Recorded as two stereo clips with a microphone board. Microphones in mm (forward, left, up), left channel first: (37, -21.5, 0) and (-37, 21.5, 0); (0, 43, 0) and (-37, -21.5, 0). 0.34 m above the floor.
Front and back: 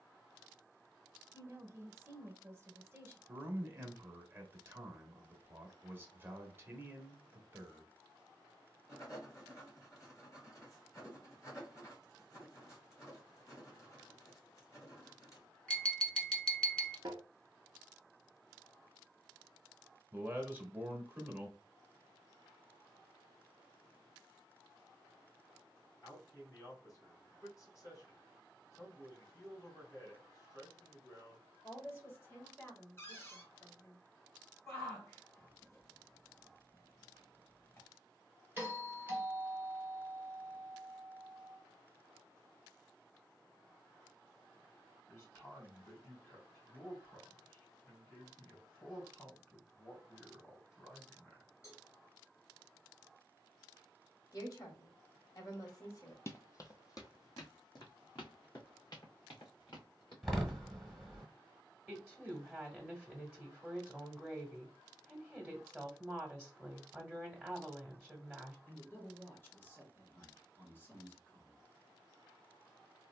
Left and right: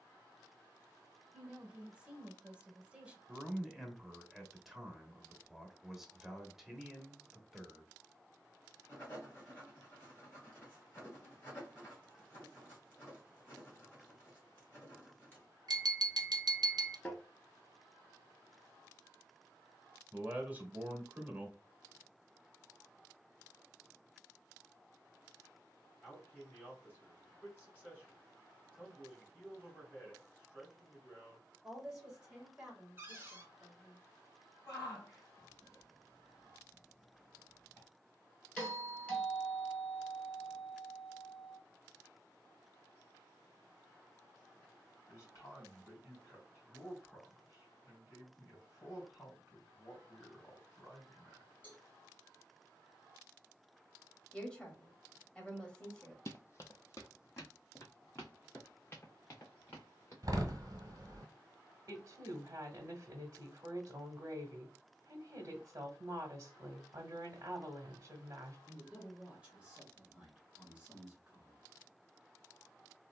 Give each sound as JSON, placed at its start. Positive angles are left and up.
{"t": 1.3, "sound": "a woman speaking", "azimuth_deg": 175, "distance_m": 1.0}
{"t": 3.3, "sound": "a man speaking", "azimuth_deg": 160, "distance_m": 0.9}
{"t": 8.9, "sound": "writing", "azimuth_deg": 10, "distance_m": 2.0}
{"t": 15.7, "sound": "tapping", "azimuth_deg": -110, "distance_m": 0.8}
{"t": 17.1, "sound": "tapping", "azimuth_deg": 130, "distance_m": 0.5}
{"t": 20.1, "sound": "a man speaking", "azimuth_deg": -165, "distance_m": 0.9}
{"t": 26.0, "sound": "a man speaking", "azimuth_deg": 5, "distance_m": 1.8}
{"t": 31.6, "sound": "a woman speaking", "azimuth_deg": -50, "distance_m": 1.4}
{"t": 33.0, "sound": "a cupboard door", "azimuth_deg": -75, "distance_m": 1.1}
{"t": 34.7, "sound": "a shout", "azimuth_deg": 20, "distance_m": 2.0}
{"t": 38.6, "sound": "a doorbell", "azimuth_deg": 120, "distance_m": 1.7}
{"t": 45.1, "sound": "a man speaking", "azimuth_deg": 20, "distance_m": 2.5}
{"t": 51.6, "sound": "a cowbell", "azimuth_deg": 5, "distance_m": 2.0}
{"t": 54.3, "sound": "a woman speaking", "azimuth_deg": -10, "distance_m": 1.2}
{"t": 56.3, "sound": "running footsteps", "azimuth_deg": 20, "distance_m": 0.5}
{"t": 60.2, "sound": "a door slam", "azimuth_deg": -120, "distance_m": 1.2}
{"t": 61.9, "sound": "a woman speaking", "azimuth_deg": -120, "distance_m": 1.3}
{"t": 68.7, "sound": "a man speaking", "azimuth_deg": -60, "distance_m": 1.7}